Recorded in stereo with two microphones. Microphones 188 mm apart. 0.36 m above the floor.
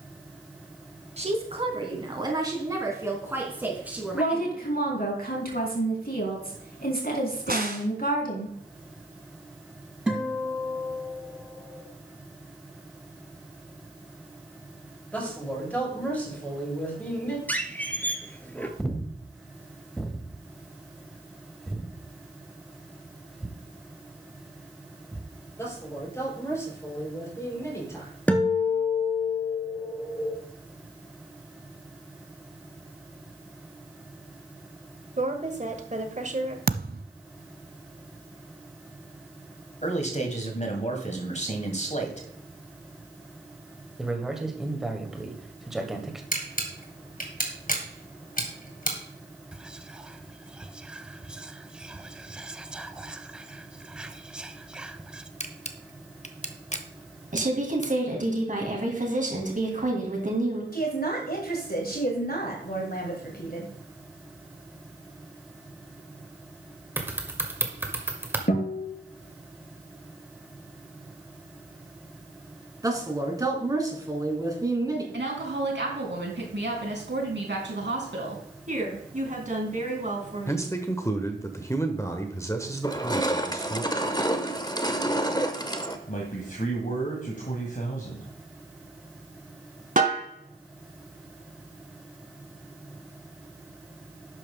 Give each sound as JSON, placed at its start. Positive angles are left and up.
{"t": 1.2, "sound": "a woman speaking", "side_deg": -35, "distance_m": 2.5}
{"t": 4.1, "sound": "a woman speaking", "side_deg": 55, "distance_m": 4.0}
{"t": 7.5, "sound": "a crack", "side_deg": -55, "distance_m": 1.8}
{"t": 10.1, "sound": "a guitar", "side_deg": -5, "distance_m": 7.0}
{"t": 15.1, "sound": "a man speaking", "side_deg": 5, "distance_m": 7.0}
{"t": 17.5, "sound": "a squeak", "side_deg": 10, "distance_m": 1.2}
{"t": 18.8, "sound": "breathing", "side_deg": 0, "distance_m": 1.3}
{"t": 25.6, "sound": "a man speaking", "side_deg": 15, "distance_m": 6.0}
{"t": 28.3, "sound": "a guitar", "side_deg": 10, "distance_m": 2.0}
{"t": 35.2, "sound": "a woman speaking", "side_deg": -40, "distance_m": 1.4}
{"t": 36.7, "sound": "a thud", "side_deg": -55, "distance_m": 0.9}
{"t": 39.8, "sound": "a man speaking", "side_deg": 40, "distance_m": 2.5}
{"t": 44.0, "sound": "a man speaking", "side_deg": 0, "distance_m": 2.0}
{"t": 46.3, "sound": "a camera shutter", "side_deg": 45, "distance_m": 2.5}
{"t": 49.5, "sound": "whispering", "side_deg": -5, "distance_m": 1.0}
{"t": 55.4, "sound": "a camera shutter", "side_deg": 40, "distance_m": 1.0}
{"t": 57.3, "sound": "a woman speaking", "side_deg": -45, "distance_m": 2.5}
{"t": 60.7, "sound": "a woman speaking", "side_deg": 55, "distance_m": 2.0}
{"t": 67.0, "sound": "typing on a keyboard", "side_deg": -10, "distance_m": 1.8}
{"t": 68.5, "sound": "a guitar", "side_deg": 50, "distance_m": 4.5}
{"t": 72.8, "sound": "a man speaking", "side_deg": -20, "distance_m": 3.0}
{"t": 75.1, "sound": "a woman speaking", "side_deg": -70, "distance_m": 3.5}
{"t": 78.7, "sound": "a woman speaking", "side_deg": -40, "distance_m": 3.0}
{"t": 80.5, "sound": "a man speaking", "side_deg": 15, "distance_m": 1.1}
{"t": 82.8, "sound": "crushing", "side_deg": 20, "distance_m": 0.9}
{"t": 86.1, "sound": "a man speaking", "side_deg": 45, "distance_m": 1.9}
{"t": 90.0, "sound": "a snare drum", "side_deg": -45, "distance_m": 3.0}